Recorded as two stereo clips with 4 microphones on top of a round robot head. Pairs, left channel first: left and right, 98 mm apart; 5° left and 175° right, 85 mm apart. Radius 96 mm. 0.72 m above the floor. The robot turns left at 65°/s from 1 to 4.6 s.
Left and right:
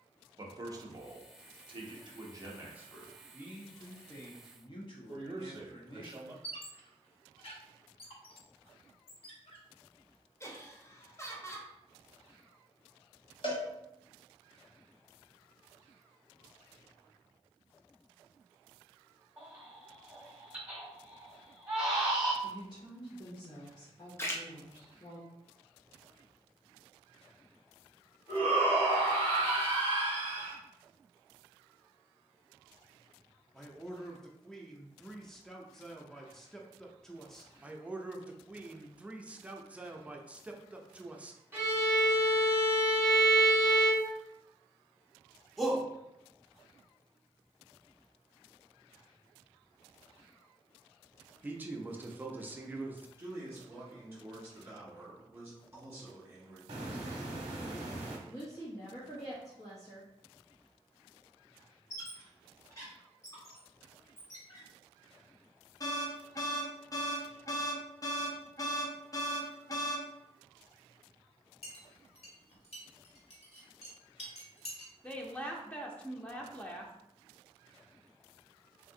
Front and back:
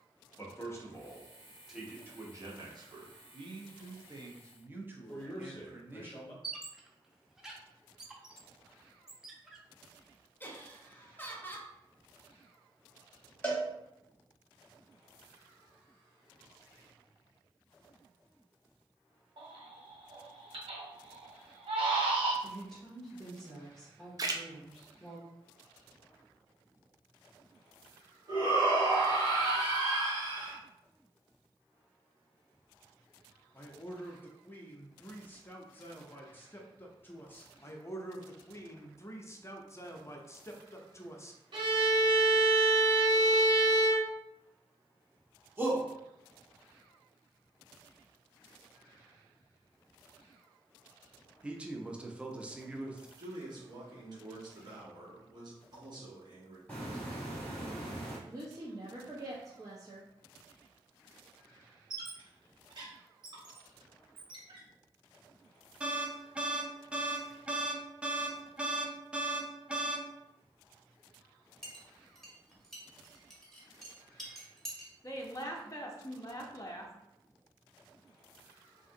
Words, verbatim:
But first of all, take it to a gem expert. These two things mutually for your sake, Michelle. He turned themselves outdoors while By order of the Queen, three stout Xylobites stepped up to us. By order of the Queen, three stout Xylobites stepped up to us. Whoa! He too must have felt a singular... Julius, walking towards the bower, was also angry. Lucy never forgets, bless her. They laugh best who laugh, laugh.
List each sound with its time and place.
0.4 s a man speaking: 45° right, 0.9 m; by 3.1 s 175° left, 0.9 m
3.3 s a man speaking: 160° right, 0.9 m; by 6.1 s 120° left, 0.9 m
5.1 s a man speaking: 50° right, 0.8 m
6.4 s a squeak: 100° left, 0.8 m
10.4 s laughter: 50° left, 0.9 m
13.4 s a cowbell: 75° left, 1.5 m
19.4 s a baby crying: 170° right, 1.7 m
22.4 s a woman speaking: 85° left, 1.1 m
24.2 s a splash: 150° left, 0.5 m
28.3 s a shout: 155° left, 1.9 m
33.5 s a man speaking: 10° left, 0.5 m
37.6 s a man speaking: 20° right, 0.6 m
41.5 s a violin: 155° right, 1.0 m
45.6 s a shout: straight behind, 1.1 m
51.4 s a man speaking: 125° right, 0.6 m
53.2 s a man speaking: 155° right, 1.6 m
56.7 s a hiss: 75° right, 0.7 m
58.3 s a woman speaking: 140° left, 0.7 m
61.9 s a squeak: 155° left, 1.0 m
65.8 s an alarm: 110° left, 0.7 m
71.6 s a clink: 85° left, 1.4 m
75.0 s a woman speaking: 20° left, 0.6 m